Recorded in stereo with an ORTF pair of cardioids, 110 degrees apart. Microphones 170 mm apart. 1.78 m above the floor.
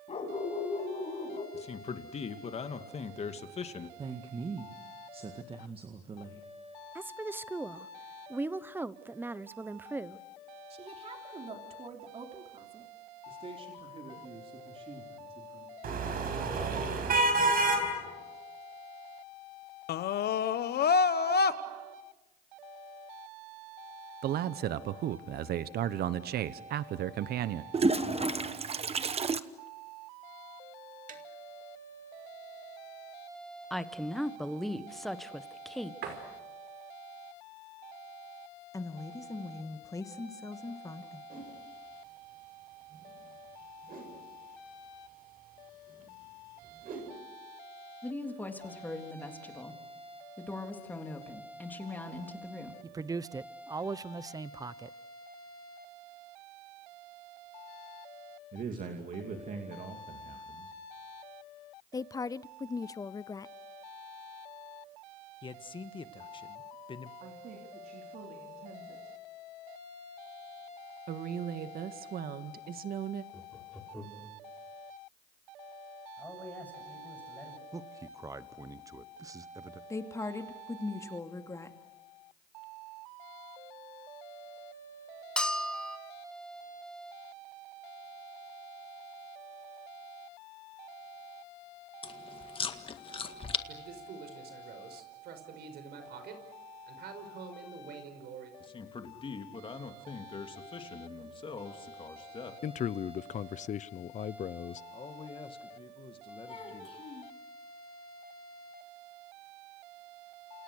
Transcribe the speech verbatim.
They seem pretty deep, but I don't think they're sufficient. Thank me, said the damsel of the lake. As for the school, we will hope that matters will improve. She had happened to look toward the open closet. The state should prohibit the use of machine guns in front of The lad set up a hoop as they started on the chase after their companion. I cannot believe such was the case. And the ladies in waiting placed themselves in front and... Lydia's voice was heard in the vestibule. The door was thrown open, and she ran into the room. He produced it, always from the same pocket. It is, I believe, a thing that often happens. They parted with mutual regret. He had seen the abduction, been... I think that she fully intends it. A relay thus wound is known as... All we ask of people is to let it... Look, he cried, pointing to it. This is evident. They parted with mutual regret. With this foolishness I rose, thrust the beads into my pocket, and paddled home in the waning glory. They seem pretty deep, but I don't think they're sufficient in themselves to cause death. Interlude of conversational eyebrows. All we ask of people is to let it be.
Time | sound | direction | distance
0.1 | a dog barking | 40° left | 6 m
1.5 | a man speaking | 35° left | 2.5 m
4.0 | a woman speaking | 30° right | 2.0 m
7.0 | a woman speaking | 10° right | 0.9 m
10.7 | a woman speaking | 35° right | 3.5 m
13.3 | a man speaking | 30° right | 4 m
15.8 | a car horn | 60° right | 4.5 m
19.9 | a scream | 65° left | 1.3 m
24.2 | a man speaking | 65° right | 1.0 m
27.7 | a toilet flushing | 35° right | 1.2 m
31.1 | tapping | 50° right | 2.5 m
33.7 | a woman speaking | straight ahead | 1.5 m
36.0 | a door slam | 70° right | 5 m
38.7 | a woman speaking | 20° left | 2.5 m
41.3 | a whoosh | 55° right | 8.5 m
48.0 | a woman speaking | 10° left | 3.5 m
52.8 | a man speaking | 20° right | 0.9 m
58.5 | a man speaking | 50° right | 3 m
61.9 | a woman speaking | 20° left | 0.6 m
65.4 | a man speaking | 30° left | 1.5 m
67.2 | a woman speaking | 55° right | 3.5 m
71.1 | a woman speaking | 60° right | 1.9 m
73.3 | laughter | 5° left | 5.5 m
76.2 | a man speaking | 10° left | 9 m
77.7 | a man speaking | 20° right | 1.2 m
79.9 | a woman speaking | 15° left | 2.5 m
85.4 | a bell | 5° left | 2.5 m
92.0 | chewing | 30° left | 1.8 m
93.7 | a man speaking | 65° right | 5.5 m
98.6 | a man speaking | 30° left | 3 m
102.6 | a man speaking | 45° left | 0.8 m
104.9 | a man speaking | 30° left | 2.5 m
106.5 | a child speaking | 30° left | 8 m